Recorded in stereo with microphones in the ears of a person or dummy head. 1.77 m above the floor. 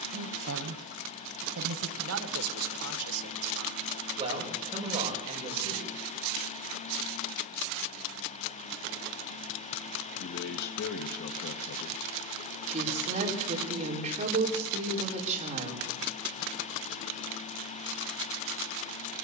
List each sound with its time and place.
0.1 s a woman speaking: 75° right (ahead or behind), 1.4 m
2.0 s a man speaking: 85° right, 1.8 m
4.2 s a man speaking: 35° right (ahead or behind), 7 m
10.2 s a man speaking: 55° left (ahead or behind), 1.4 m
12.7 s a woman speaking: 40° right (ahead or behind), 5 m